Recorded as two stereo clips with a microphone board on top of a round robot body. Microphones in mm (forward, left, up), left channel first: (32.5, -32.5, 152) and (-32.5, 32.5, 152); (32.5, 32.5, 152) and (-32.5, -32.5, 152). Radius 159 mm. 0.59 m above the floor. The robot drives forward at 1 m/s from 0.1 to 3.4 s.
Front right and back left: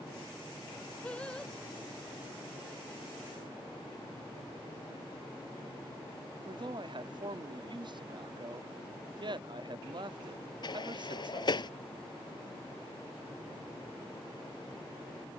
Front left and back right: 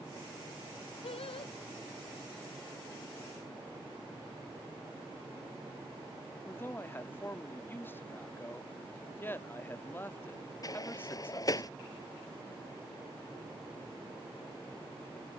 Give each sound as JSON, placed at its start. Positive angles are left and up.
{"t": 1.0, "sound": "singing", "azimuth_deg": 35}
{"t": 6.5, "sound": "a man speaking", "azimuth_deg": 110}
{"t": 10.6, "sound": "a sliding door", "azimuth_deg": -5}